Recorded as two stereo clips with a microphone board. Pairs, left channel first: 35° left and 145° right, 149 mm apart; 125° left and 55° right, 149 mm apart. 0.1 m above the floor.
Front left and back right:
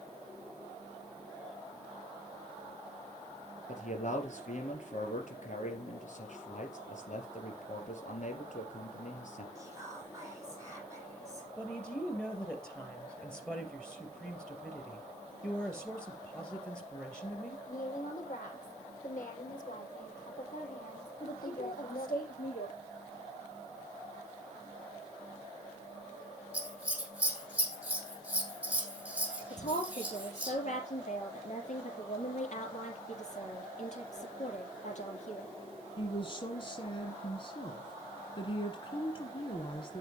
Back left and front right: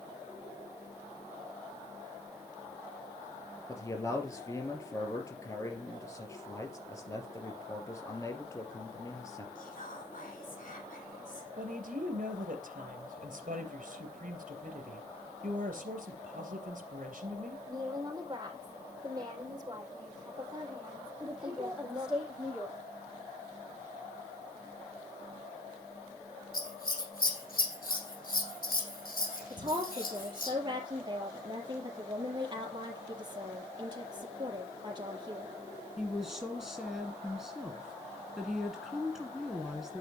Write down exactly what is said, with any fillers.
But he allowed his vehement fervor to carry him into such flights as left the reporters unable to accompany his steps. It always happens. Bunny, do you know that at times, in spite of your supreme stupidity, you are a source of positive inspiration to me? Kneeling on the grass, the man and his wife laid cup of their hands to the people of the state of New York. The tall figure, so wrapped in veil that nothing but the womanly outline could be discerned, entered supported by John Hewitt. He was so sad himself that he had come to realize that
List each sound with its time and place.
3.7 s a man speaking: 60° left, 3 m
9.6 s whispering: 145° left, 6 m
11.6 s a woman speaking: 50° right, 2.5 m
17.7 s a woman speaking: 10° left, 5 m
21.2 s a woman speaking: 30° left, 5 m
26.5 s scissors: 135° left, 5 m
29.5 s a woman speaking: straight ahead, 4.5 m
36.0 s a woman speaking: 30° left, 1.5 m